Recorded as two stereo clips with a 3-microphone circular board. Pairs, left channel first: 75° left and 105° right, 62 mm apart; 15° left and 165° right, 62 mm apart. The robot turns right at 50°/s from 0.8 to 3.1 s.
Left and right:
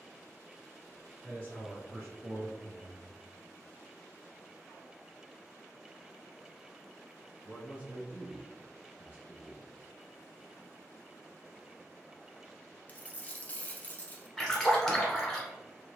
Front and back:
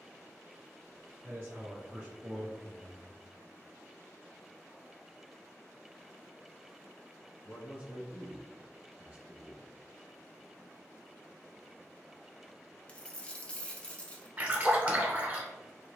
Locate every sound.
1.2 s a man speaking: 135° right, 2.0 m; by 3.0 s 45° right, 2.0 m
7.4 s a man speaking: 130° right, 1.5 m
12.9 s a dropped coin: 60° left, 0.6 m
14.4 s a splash: 150° left, 1.1 m